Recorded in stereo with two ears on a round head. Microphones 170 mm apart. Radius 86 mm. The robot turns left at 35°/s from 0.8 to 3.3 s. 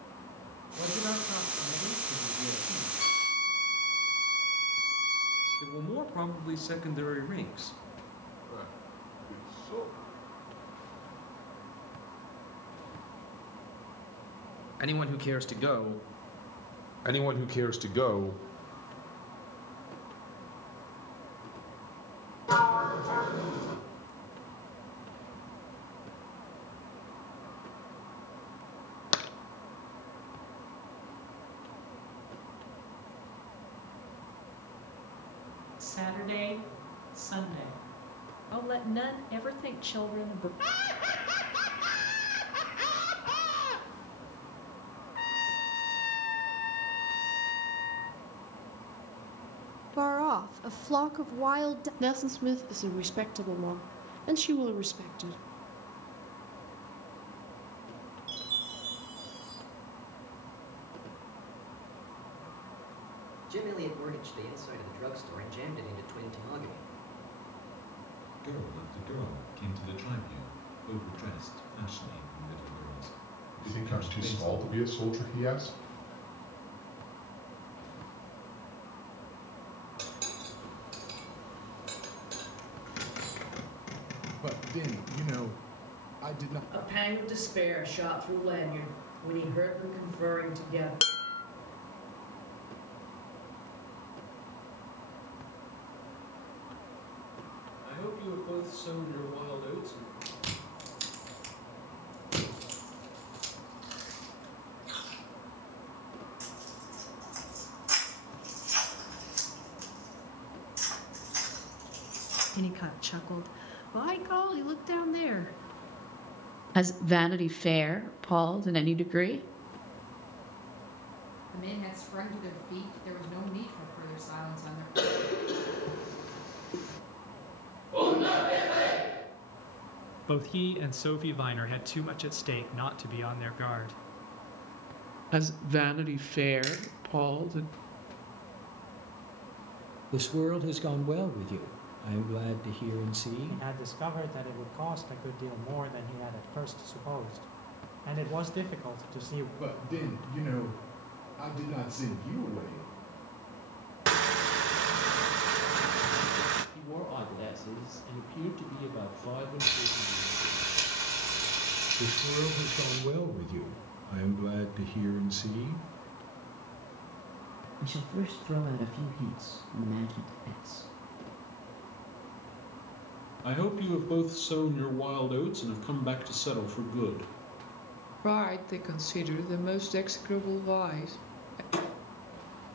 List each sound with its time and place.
0.8 s a man speaking: 60° right, 3 m; by 2.9 s 135° right, 3 m
3.0 s a violin: 35° left (ahead or behind), 6.5 m; by 5.7 s 45° left (ahead or behind), 6.5 m
5.6 s a man speaking: 60° left (ahead or behind), 1.6 m
8.5 s a man speaking: 20° left (ahead or behind), 3.5 m
14.8 s a man speaking: 70° left (ahead or behind), 1.3 m
17.1 s a man speaking: 20° left (ahead or behind), 1.3 m
22.5 s a sliding door: 20° left (ahead or behind), 3 m
29.1 s tapping: 70° left (ahead or behind), 0.6 m
35.8 s a woman speaking: 75° right (ahead or behind), 3 m
38.5 s a woman speaking: 60° left (ahead or behind), 1.9 m
40.6 s laughter: 40° left (ahead or behind), 1.4 m
45.1 s a trumpet: 50° left (ahead or behind), 0.6 m
50.0 s a woman speaking: 20° right (ahead or behind), 0.8 m
52.0 s a woman speaking: 35° right (ahead or behind), 0.7 m
58.3 s a chime: 50° right (ahead or behind), 4.5 m
63.5 s a man speaking: 55° right (ahead or behind), 3.5 m
68.4 s a man speaking: 50° left (ahead or behind), 3 m
73.6 s a man speaking: 25° left (ahead or behind), 6.5 m
80.0 s cutlery clinking: 55° right (ahead or behind), 5.5 m
82.6 s a zipper: 65° left (ahead or behind), 2.5 m
84.4 s a man speaking: 20° right (ahead or behind), 1.6 m
86.7 s a woman speaking: 70° right (ahead or behind), 5 m
91.0 s dishes clattering: 30° left (ahead or behind), 0.6 m
97.8 s a man speaking: 40° left (ahead or behind), 6.5 m
100.2 s chewing: 35° right (ahead or behind), 5 m
106.4 s tearing paper: 15° right (ahead or behind), 5.5 m
112.5 s a woman speaking: 75° left (ahead or behind), 1.1 m
116.8 s a woman speaking: 5° left (ahead or behind), 0.8 m
121.5 s a woman speaking: 55° left (ahead or behind), 2 m
125.0 s a cough: 50° left (ahead or behind), 1.5 m
127.9 s a shout: 10° right (ahead or behind), 7 m
130.3 s a man speaking: 85° left, 1.0 m
135.3 s a woman speaking: 40° right (ahead or behind), 0.7 m
136.6 s chewing: 40° right (ahead or behind), 2 m
140.1 s a man speaking: 30° right (ahead or behind), 1.2 m
143.5 s a man speaking: 25° right (ahead or behind), 1.7 m
149.6 s a man speaking: 5° right (ahead or behind), 3.5 m
154.1 s crushing: 65° right (ahead or behind), 0.8 m
156.8 s a woman speaking: 35° left (ahead or behind), 1.7 m
159.6 s frying: 15° right (ahead or behind), 3.5 m
162.0 s a man speaking: 75° right (ahead or behind), 1.5 m
167.8 s a man speaking: 40° right (ahead or behind), 1.1 m
173.4 s a man speaking: 30° left (ahead or behind), 2.5 m
178.2 s a woman speaking: 50° left (ahead or behind), 1.2 m
181.7 s a thud: 35° left (ahead or behind), 2.5 m